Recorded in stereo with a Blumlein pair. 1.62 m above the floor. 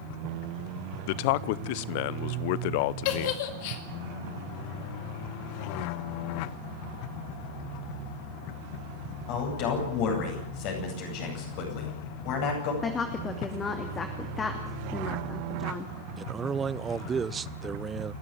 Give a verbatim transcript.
The talk with this man was worth it all to me. Oh, don't worry, said Mister Jenks quickly. We're not going. My pocketbook is not exactly fat, remarked Uncle John. And underlying all this, there ran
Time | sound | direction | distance
1.1 | a man speaking | 50° left | 0.9 m
3.0 | a giggle | 45° left | 2.5 m
9.3 | a man speaking | 45° left | 9.5 m
12.8 | a woman speaking | 15° left | 2.5 m
16.2 | a man speaking | 20° right | 0.8 m